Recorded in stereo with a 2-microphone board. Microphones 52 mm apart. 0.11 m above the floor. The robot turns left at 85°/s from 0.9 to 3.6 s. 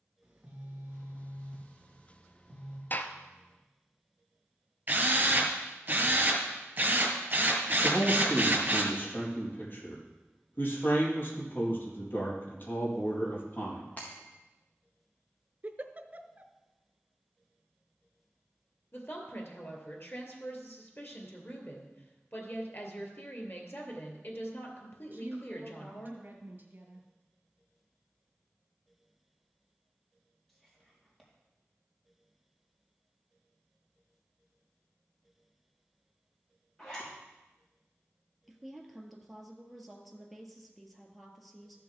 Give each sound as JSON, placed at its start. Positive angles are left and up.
{"t": 0.2, "sound": "a phone buzzing", "azimuth_deg": -25, "distance_m": 3.5}
{"t": 2.9, "sound": "a gunshot", "side_deg": 45, "distance_m": 0.8}
{"t": 4.9, "sound": "a drill", "side_deg": -40, "distance_m": 2.5}
{"t": 7.8, "sound": "a man speaking", "side_deg": 45, "distance_m": 4.0}
{"t": 14.0, "sound": "breaking glass", "side_deg": 30, "distance_m": 3.5}
{"t": 15.6, "sound": "a giggle", "side_deg": -35, "distance_m": 0.7}
{"t": 18.9, "sound": "a woman speaking", "side_deg": 45, "distance_m": 2.5}
{"t": 25.1, "sound": "a woman speaking", "side_deg": -45, "distance_m": 1.9}
{"t": 30.5, "sound": "whispering", "side_deg": 0, "distance_m": 4.0}
{"t": 36.8, "sound": "a zipper", "side_deg": 15, "distance_m": 5.5}
{"t": 38.5, "sound": "a woman speaking", "side_deg": 0, "distance_m": 1.8}